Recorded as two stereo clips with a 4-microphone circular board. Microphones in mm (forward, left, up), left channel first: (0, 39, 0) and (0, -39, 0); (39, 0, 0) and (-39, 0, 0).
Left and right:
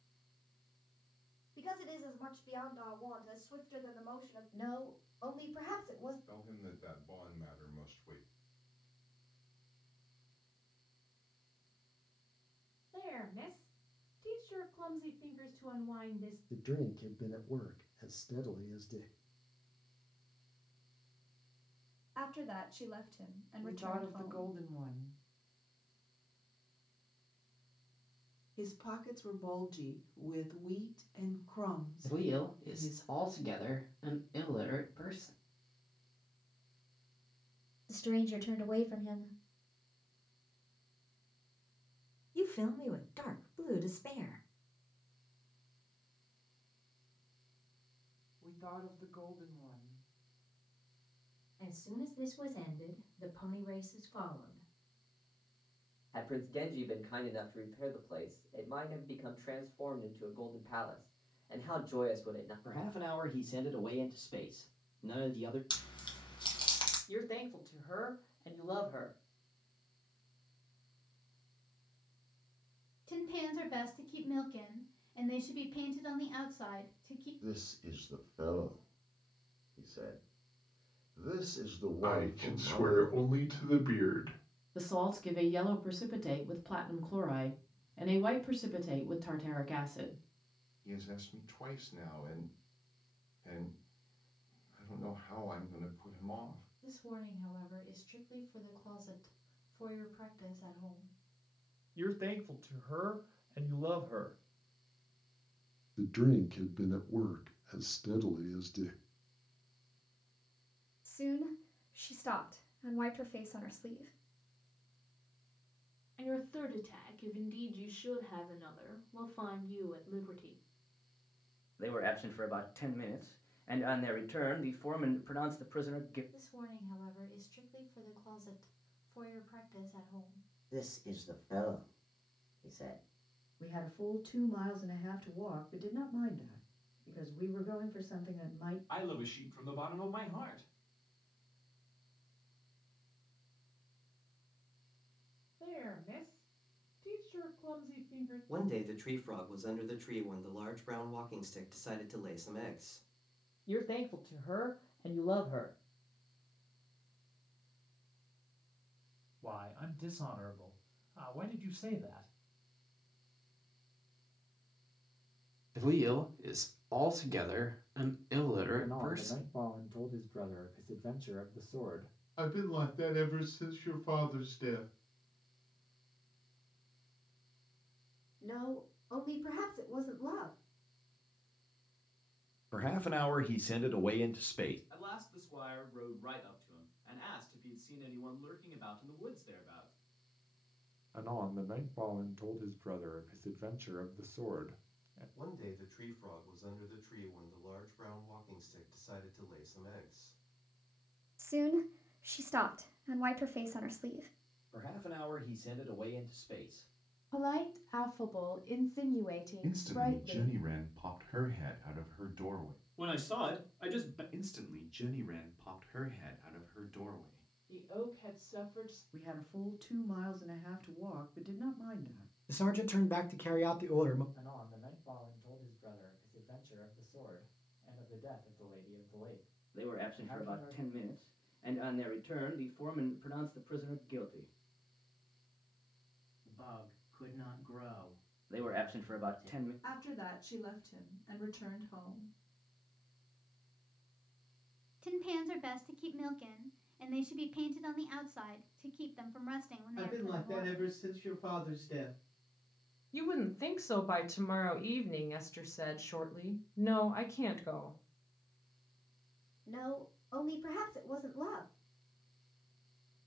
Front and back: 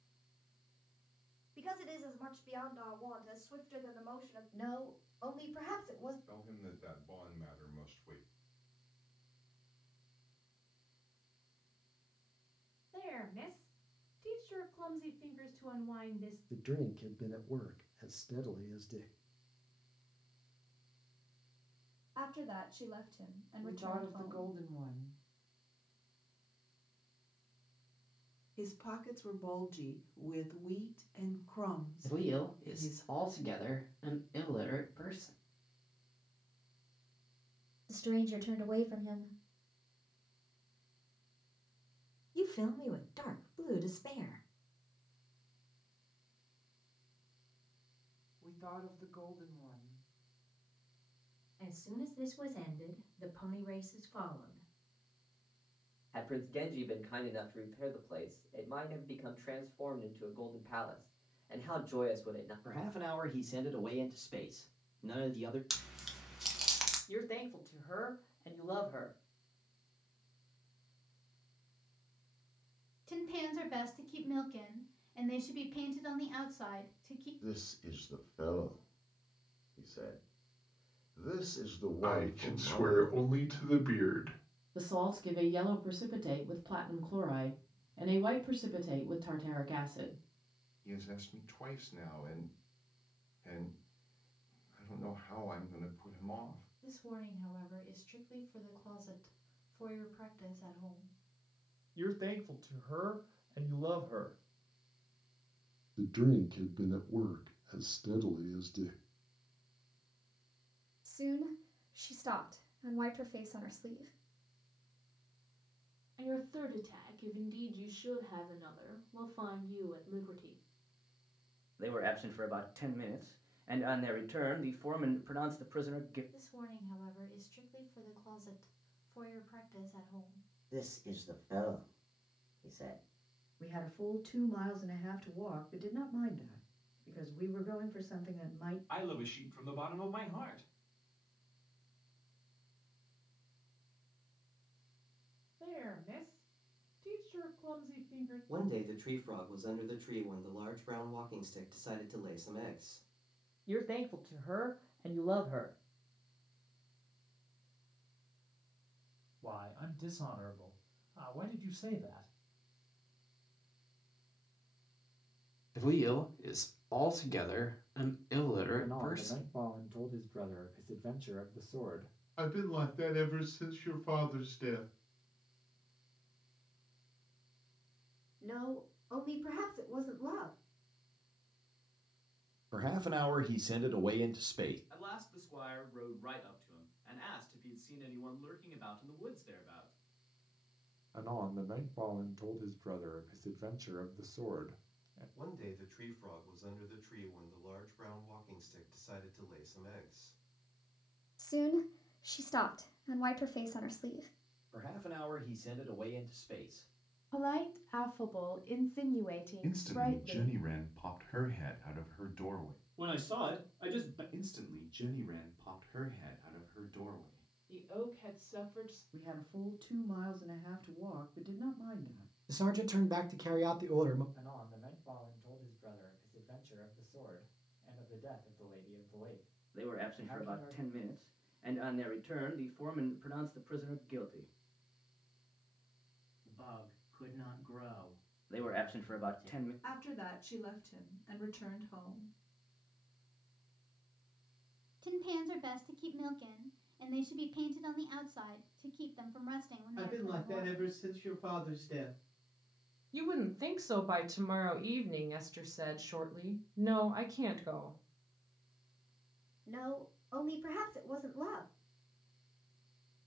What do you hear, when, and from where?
1.6 s a woman speaking: 105° left, 0.8 m; by 4.4 s 95° left, 3.5 m
4.5 s a woman speaking: 80° left, 3 m
6.3 s a man speaking: 105° left, 3 m
12.9 s a woman speaking: 85° left, 2.5 m
16.5 s a man speaking: 100° left, 0.5 m
22.1 s a woman speaking: 170° right, 1.2 m
23.6 s a woman speaking: 170° right, 0.9 m
28.6 s a woman speaking: 60° left, 0.9 m
32.0 s a man speaking: 60° left, 0.7 m
37.9 s a woman speaking: 135° left, 1.0 m
42.4 s a woman speaking: 30° left, 0.9 m
48.4 s a woman speaking: 65° left, 2 m
51.6 s a woman speaking: 80° left, 3 m
56.1 s a man speaking: 70° left, 2.5 m
62.6 s a man speaking: 95° left, 1.5 m
65.7 s chewing: 95° left, 0.8 m
67.1 s a man speaking: 55° left, 1.0 m
73.1 s a woman speaking: 90° left, 1.8 m
77.4 s a man speaking: 65° right, 0.7 m
82.0 s a man speaking: 75° left, 1.9 m
84.8 s a woman speaking: 175° left, 0.7 m
90.8 s a man speaking: 60° left, 1.2 m
96.8 s a woman speaking: 65° left, 2.5 m
102.0 s a man speaking: 145° right, 0.8 m
106.0 s a man speaking: straight behind, 0.7 m
111.0 s a woman speaking: 150° left, 0.8 m
116.2 s a woman speaking: 160° left, 1.1 m
121.8 s a man speaking: 140° left, 0.8 m
126.3 s a woman speaking: 50° left, 1.0 m
130.7 s a man speaking: 125° left, 1.5 m
133.6 s a woman speaking: 85° left, 1.8 m
138.9 s a man speaking: 70° left, 2.5 m
145.6 s a woman speaking: 110° left, 1.6 m
148.5 s a man speaking: straight behind, 1.1 m
153.7 s a man speaking: 105° left, 0.5 m
159.4 s a man speaking: 160° right, 1.4 m
165.8 s a man speaking: 45° right, 0.7 m
168.8 s a man speaking: 110° left, 1.0 m
172.4 s a man speaking: 75° left, 1.4 m
178.4 s a woman speaking: 105° left, 3 m
182.7 s a man speaking: 160° left, 0.6 m
184.9 s a man speaking: 75° left, 2.5 m
191.1 s a man speaking: 145° right, 0.5 m
195.3 s a man speaking: 80° left, 3 m
201.4 s a woman speaking: 35° right, 0.5 m
204.7 s a man speaking: 90° left, 2.5 m
207.3 s a woman speaking: 55° left, 0.7 m
209.6 s a man speaking: 65° right, 0.8 m
213.0 s a man speaking: straight behind, 0.9 m
214.3 s a man speaking: straight behind, 1.0 m
217.7 s a woman speaking: 105° left, 3 m
219.1 s a woman speaking: 175° right, 0.6 m
222.5 s a man speaking: 150° left, 0.6 m
224.3 s a man speaking: 100° left, 2.5 m
229.7 s a man speaking: 95° left, 1.4 m
236.4 s a man speaking: 115° left, 2 m
238.5 s a man speaking: 55° right, 0.6 m
239.8 s a woman speaking: 60° left, 2 m
245.0 s a woman speaking: 165° right, 0.6 m
250.0 s a man speaking: 115° left, 1.5 m
253.1 s a woman speaking: 140° left, 0.7 m
259.7 s a woman speaking: 115° left, 1.8 m